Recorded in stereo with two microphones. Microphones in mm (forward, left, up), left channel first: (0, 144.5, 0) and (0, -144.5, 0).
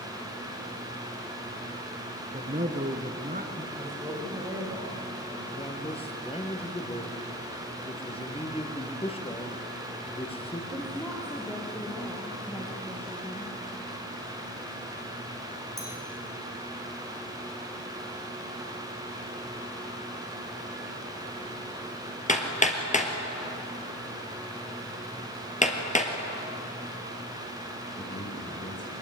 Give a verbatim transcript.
Never did not because what we have around this range of the boat, which is immediately pushed off, which simply is not so bad at all.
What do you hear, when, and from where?
2.3 s a man speaking: 30° right (ahead or behind), 1.7 m
3.7 s a man speaking: 5° right (ahead or behind), 8 m
5.5 s a man speaking: 20° left (ahead or behind), 2.5 m
10.7 s a woman speaking: 5° left (ahead or behind), 4 m
15.8 s a clink: 70° right (ahead or behind), 6 m
22.3 s hammering: 25° left (ahead or behind), 2.5 m
28.0 s a man speaking: 40° left (ahead or behind), 8.5 m